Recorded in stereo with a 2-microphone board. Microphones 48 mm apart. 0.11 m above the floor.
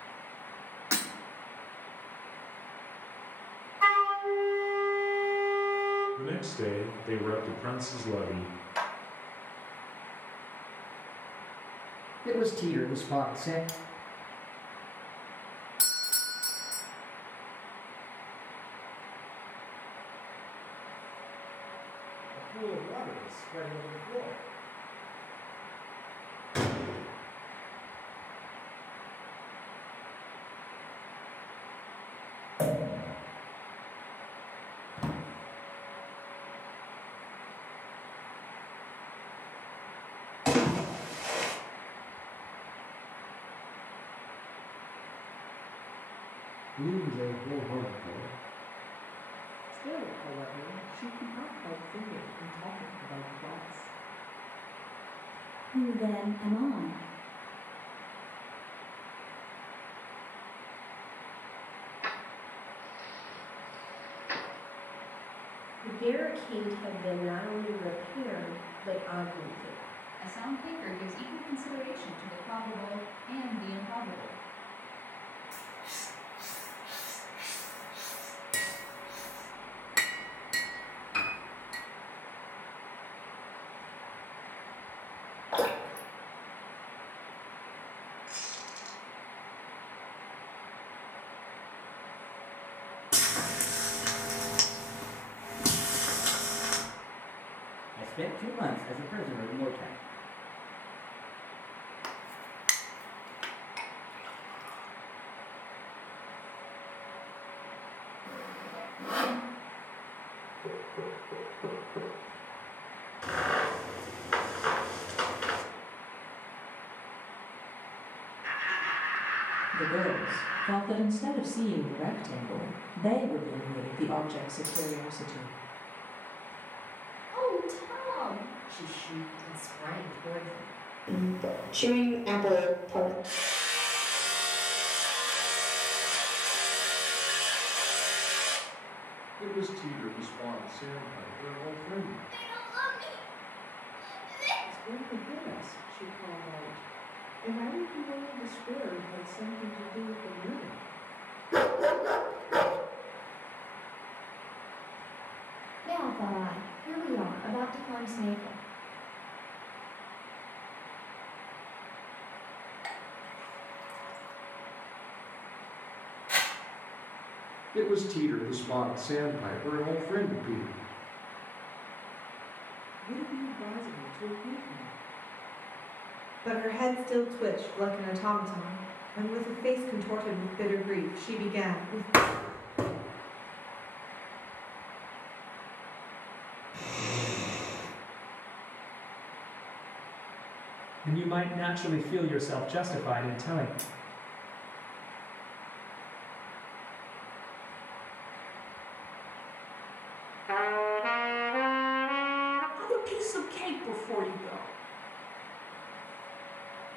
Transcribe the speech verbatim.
The next day, they were at the prince's levee. It was Teeter who spotted Sam. A pool of water was spreading over the floor. Blue was a wholehearted girl. Still, however, she could not help thinking and talking about the glass. Who then am I? The barricade had been not only repaired, but augmented. A sound thinker gives equal consideration to the probable and the improbable. I spent two months as a prisoner in Motown. The girls thought that instead of seeing the rectangle, they were being made the objects of curiosity. She shrieked and sprang towards him. Chewing apple part. It was Teeter who spawned Sandpiper, her old friend. They don't love me! It's going to get us, she called out. And I would be willing to swear it had something to do with the room. Now, thought I, here we are, about to climb Snakel. It was Teeter who spotted Sandpiper, an old friend of Peter. Would it be advisable to acquaint me? But her head still twitched like an automaton, and with a face contorted with bitter grief, she began with... And you might naturally feel yourself justified in telling me. Have a piece of cake before you go.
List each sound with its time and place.
0.9 s breaking glass: 80° right, 1.0 m
3.8 s a flute: 35° right (ahead or behind), 1.1 m
6.2 s a man speaking: 15° right (ahead or behind), 1.2 m
8.8 s a clap: 10° right (ahead or behind), 1.3 m
12.2 s a man speaking: 25° left (ahead or behind), 1.4 m
13.7 s cutlery clinking: 25° right (ahead or behind), 0.7 m
15.8 s a doorbell: 15° right (ahead or behind), 1.8 m
22.3 s a man speaking: 15° left (ahead or behind), 1.4 m
26.6 s a gunshot: 10° left (ahead or behind), 1.2 m
32.6 s a pop: 65° right (ahead or behind), 1.5 m
35.0 s a drawer: centre (ahead or behind), 1.6 m
40.5 s a splash: 10° right (ahead or behind), 2 m
46.8 s a man speaking: 25° left (ahead or behind), 1.6 m
49.7 s a woman speaking: 40° right (ahead or behind), 1.4 m
55.7 s a woman speaking: 25° right (ahead or behind), 1.7 m
62.0 s keys jangling: 50° right (ahead or behind), 1.2 m
65.8 s a woman speaking: 15° right (ahead or behind), 1.6 m
70.2 s a woman speaking: 40° right (ahead or behind), 1.8 m
75.5 s a bird: 10° right (ahead or behind), 2 m
78.5 s tapping: 10° left (ahead or behind), 1.2 m
81.1 s a piano: 10° left (ahead or behind), 1.7 m
85.5 s dripping: 30° right (ahead or behind), 1.7 m
88.3 s a squeak: 30° right (ahead or behind), 0.7 m
93.1 s frying: 15° right (ahead or behind), 1.6 m
98.0 s a man speaking: 20° left (ahead or behind), 1.5 m
102.0 s a crack: 20° right (ahead or behind), 0.6 m
103.8 s a clink: 5° right (ahead or behind), 1.2 m
108.2 s sawing: 20° left (ahead or behind), 1.4 m
110.6 s knocking: 20° right (ahead or behind), 0.8 m
113.2 s a crack: 20° left (ahead or behind), 0.7 m
118.4 s laughter: 45° right (ahead or behind), 1.9 m
119.7 s a woman speaking: 10° left (ahead or behind), 1.9 m
124.6 s a dropped coin: 45° right (ahead or behind), 1.4 m
127.3 s a woman speaking: 40° right (ahead or behind), 1.7 m
131.1 s chewing: centre (ahead or behind), 0.8 m
133.2 s hammering: 20° right (ahead or behind), 0.7 m
139.4 s a man speaking: 15° right (ahead or behind), 1.5 m
142.3 s crying: 15° left (ahead or behind), 2 m
144.7 s a woman speaking: 25° right (ahead or behind), 2 m
151.5 s a dog barking: centre (ahead or behind), 0.6 m
155.8 s a woman speaking: 5° right (ahead or behind), 1.9 m
162.8 s a clink: 20° right (ahead or behind), 1.1 m
166.3 s a whoosh: 30° left (ahead or behind), 0.6 m
167.7 s a man speaking: 20° right (ahead or behind), 1.1 m
173.0 s a woman speaking: 35° right (ahead or behind), 1.7 m
176.4 s a woman speaking: 15° right (ahead or behind), 1.5 m
182.1 s a door slam: 35° right (ahead or behind), 1.3 m
186.7 s snoring: 10° left (ahead or behind), 1.9 m
191.0 s a man speaking: 10° left (ahead or behind), 1.7 m
193.8 s scissors: 25° right (ahead or behind), 1.3 m
200.5 s a trumpet: 30° left (ahead or behind), 0.5 m
202.8 s a woman speaking: 5° right (ahead or behind), 1.1 m